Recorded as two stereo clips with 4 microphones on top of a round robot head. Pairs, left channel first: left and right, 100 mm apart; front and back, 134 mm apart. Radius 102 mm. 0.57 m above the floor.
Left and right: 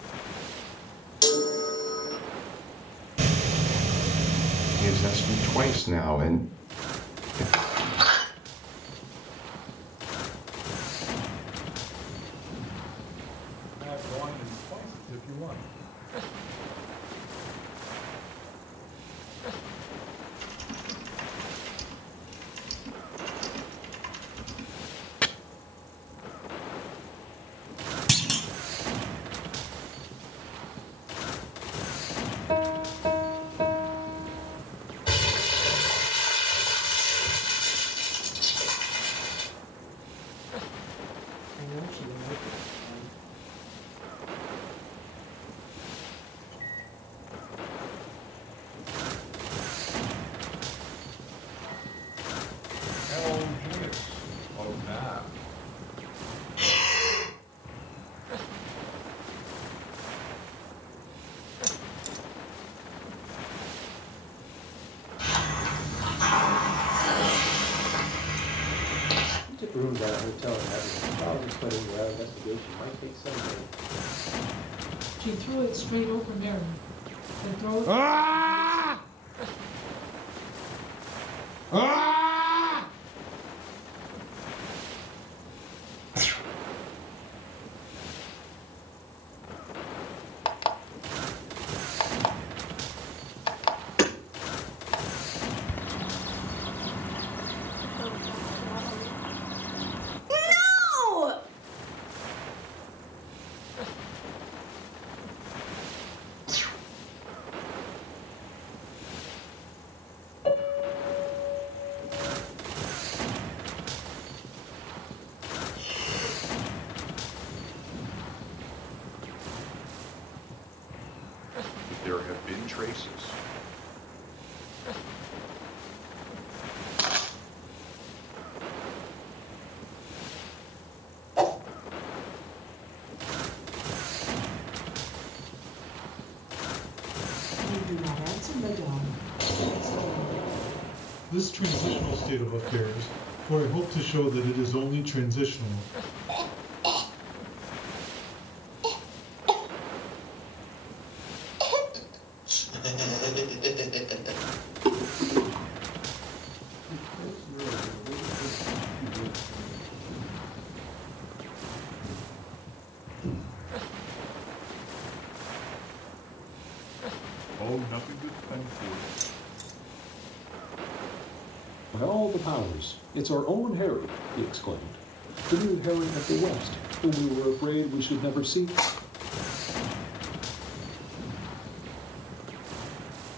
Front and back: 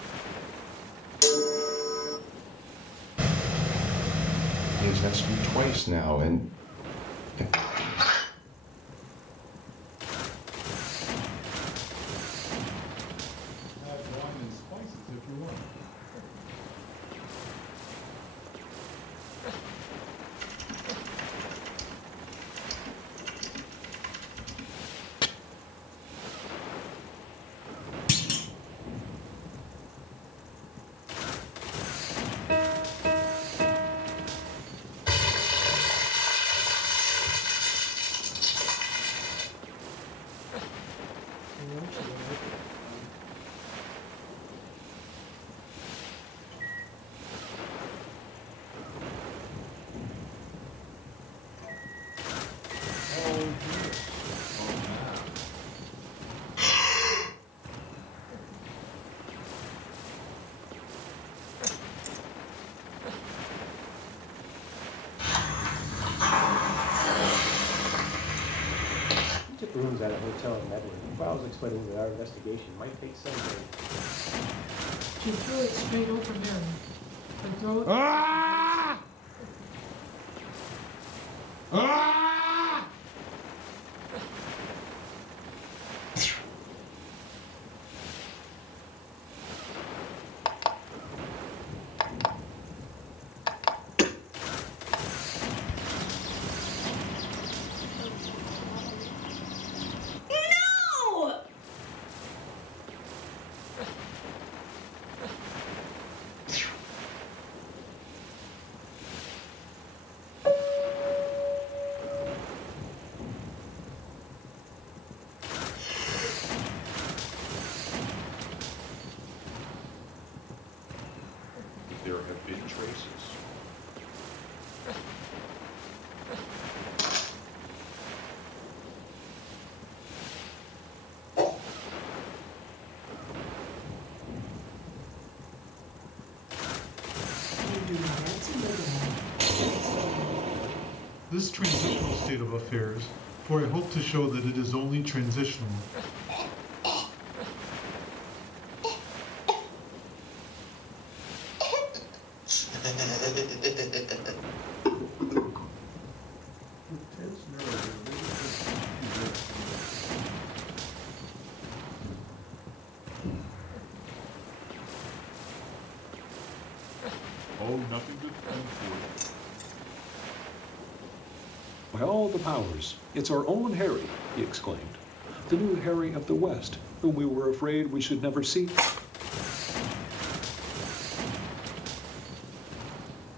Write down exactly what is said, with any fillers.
He has asked me twice now, and rooms at a hotel in Medway. Prowls explaining that our investigation might take some days. She threw it straight over Mary. But throw it. Ah! Ah! There have been traces. You have answered, madame. This transitional state of affairs, for I hope to show that it is only transitional. His tense nerves are really good event for me. Oh, nothing to thank for it. By all the powers, it's our own Harry, he exclaimed. The new Harry of the West, whom we were afraid we should never see.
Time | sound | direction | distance
1.2 | a chime | 60° left | 1.0 m
3.2 | ticking | 95° right | 0.8 m
4.8 | a man speaking | 170° right | 1.4 m
7.5 | a door slam | 65° right | 3 m
13.8 | a man speaking | 25° right | 3.5 m
20.4 | typing on a keyboard | 130° right | 1.6 m
25.2 | chopping | 20° left | 0.9 m
28.1 | a clunk | straight ahead | 1.8 m
32.5 | a piano | 150° right | 0.7 m
35.1 | crumpling | 55° left | 3.5 m
41.6 | a man speaking | 25° left | 5.5 m
46.4 | a microwave | 35° left | 7 m
53.1 | a man speaking | 15° left | 3.5 m
56.6 | breathing | 65° left | 4 m
61.6 | keys jangling | 115° right | 0.9 m
65.2 | a hiss | 50° left | 5.5 m
69.5 | a man speaking | 55° left | 1.4 m
75.2 | a woman speaking | 50° left | 4.5 m
77.9 | a scream | 125° right | 0.8 m
81.7 | a scream | 35° left | 6 m
86.2 | a gunshot | 20° right | 4 m
90.5 | an alarm clock | 55° left | 1.1 m
94.0 | hammering | 30° left | 6 m
95.7 | a bird | 20° left | 0.7 m
100.3 | a shout | 35° right | 1.9 m
106.5 | a gunshot | 40° right | 3.5 m
110.5 | a piano | 70° left | 2.5 m
115.7 | breathing | 65° left | 7 m
121.9 | a man speaking | 5° left | 2.5 m
127.0 | crushing | 15° right | 3.5 m
131.4 | a whoosh | 5° right | 3.5 m
137.6 | a woman speaking | 150° right | 2 m
139.4 | an explosion | 135° left | 0.8 m
141.3 | a man speaking | 80° left | 3 m
146.3 | a cough | 60° right | 2 m
151.9 | laughter | 60° left | 3.5 m
154.8 | a rattle | 65° right | 1.5 m
156.9 | a man speaking | 60° left | 6.5 m
162.0 | a thud | 40° left | 4.5 m
167.6 | a man speaking | 135° left | 1.5 m
169.2 | keys jangling | 40° right | 3 m
171.9 | a man speaking | 90° left | 1.4 m
178.8 | tearing paper | 120° left | 0.8 m